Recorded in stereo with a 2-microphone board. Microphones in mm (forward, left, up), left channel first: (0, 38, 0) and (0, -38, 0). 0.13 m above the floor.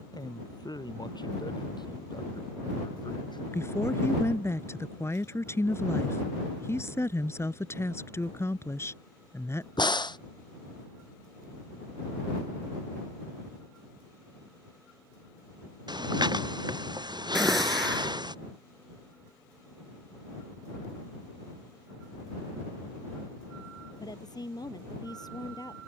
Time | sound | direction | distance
0.1 | a man speaking | 55° left (ahead or behind) | ?
3.5 | a woman speaking | 35° left (ahead or behind) | ?
9.8 | a crack | 80° left | ?
15.9 | breathing | 70° right (ahead or behind) | ?
17.4 | a gunshot | centre (ahead or behind) | ?
24.0 | a woman speaking | 60° left (ahead or behind) | ?